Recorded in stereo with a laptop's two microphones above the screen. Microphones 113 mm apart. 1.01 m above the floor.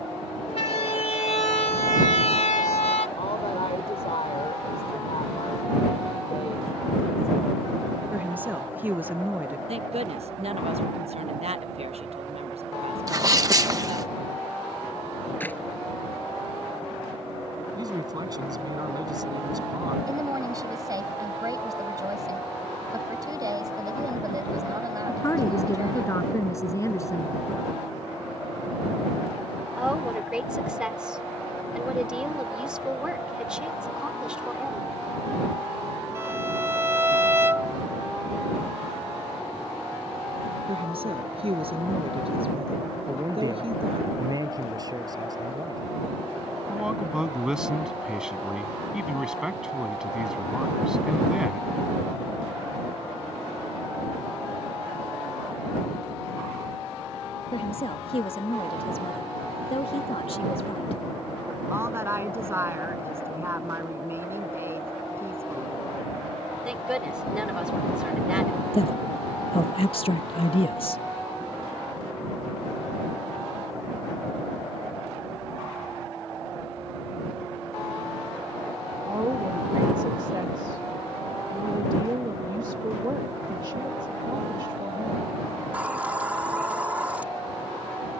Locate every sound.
0.5 s a siren: 55° left (ahead or behind); by 3.1 s 75° left (ahead or behind)
3.2 s a woman speaking: 60° left (ahead or behind)
8.1 s a woman speaking: 15° right (ahead or behind)
9.7 s a woman speaking: 65° right (ahead or behind)
13.1 s a sneeze: 30° right (ahead or behind)
15.4 s a clap: 15° left (ahead or behind)
17.8 s a man speaking: 35° right (ahead or behind)
20.1 s a woman speaking: 30° right (ahead or behind)
25.1 s a woman speaking: 25° left (ahead or behind)
29.8 s a woman speaking: 5° right (ahead or behind)
36.1 s a violin: 25° right (ahead or behind)
40.7 s a woman speaking: 55° right (ahead or behind)
43.1 s a man speaking: 35° right (ahead or behind)
46.7 s a man speaking: 5° right (ahead or behind)
57.5 s a woman speaking: 55° left (ahead or behind)
61.7 s a woman speaking: 20° right (ahead or behind)
66.7 s a woman speaking: 10° right (ahead or behind)
68.7 s a man speaking: 55° left (ahead or behind)
79.1 s a woman speaking: 40° right (ahead or behind)
85.6 s a hiss: 15° right (ahead or behind)